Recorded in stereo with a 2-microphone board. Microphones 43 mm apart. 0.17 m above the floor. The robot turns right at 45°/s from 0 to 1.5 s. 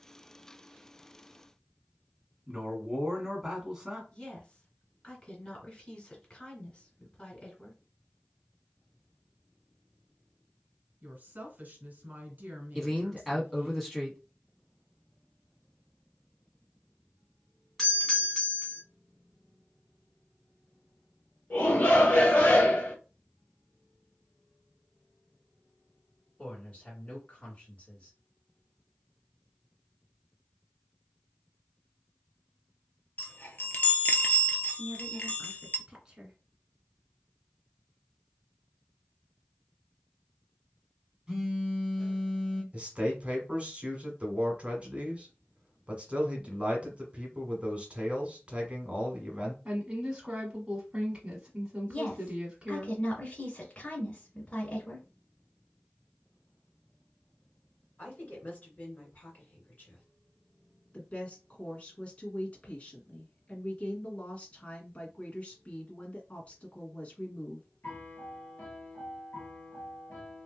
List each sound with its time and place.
2.5 s a man speaking: 10° right (ahead or behind), 1.2 m
4.1 s a woman speaking: 30° left (ahead or behind), 1.8 m
11.0 s a woman speaking: 40° right (ahead or behind), 1.5 m
12.8 s a man speaking: 5° left (ahead or behind), 1.3 m
17.8 s a doorbell: 5° left (ahead or behind), 1.6 m
21.5 s a shout: 50° left (ahead or behind), 1.6 m
26.4 s a woman speaking: 30° left (ahead or behind), 2 m
33.2 s a chime: 45° left (ahead or behind), 0.5 m
34.8 s a woman speaking: 10° right (ahead or behind), 2 m
41.3 s a phone buzzing: 5° right (ahead or behind), 1.8 m
42.7 s a man speaking: 30° right (ahead or behind), 1.4 m
49.6 s a woman speaking: 20° right (ahead or behind), 1.0 m
51.9 s a woman speaking: 30° left (ahead or behind), 1.4 m
58.0 s a woman speaking: 40° left (ahead or behind), 2.5 m
60.9 s a woman speaking: 30° left (ahead or behind), 1.5 m
67.8 s a piano: 50° left (ahead or behind), 2.5 m